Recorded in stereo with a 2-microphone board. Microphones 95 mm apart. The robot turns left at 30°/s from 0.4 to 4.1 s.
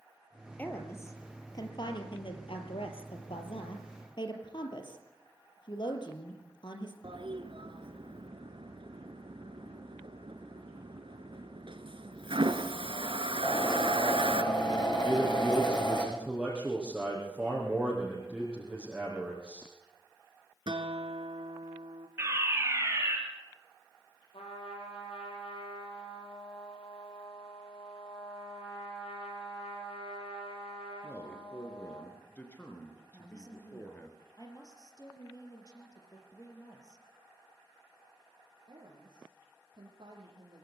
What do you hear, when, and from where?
0.6 s a woman speaking: 165° left, 4 m; by 6.9 s 60° left, 4 m
7.0 s a toilet flushing: 65° right (ahead or behind), 1.6 m
13.4 s a drill: 45° left (ahead or behind), 8 m
15.0 s a man speaking: 10° right (ahead or behind), 5.5 m
20.7 s a guitar: 65° right (ahead or behind), 2.0 m
22.2 s a fire alarm: 25° right (ahead or behind), 6.5 m
24.3 s a trumpet: 75° left (ahead or behind), 6.5 m
31.0 s a man speaking: 15° left (ahead or behind), 3.5 m
33.1 s a woman speaking: 35° left (ahead or behind), 4.5 m
38.7 s a woman speaking: 55° right (ahead or behind), 6 m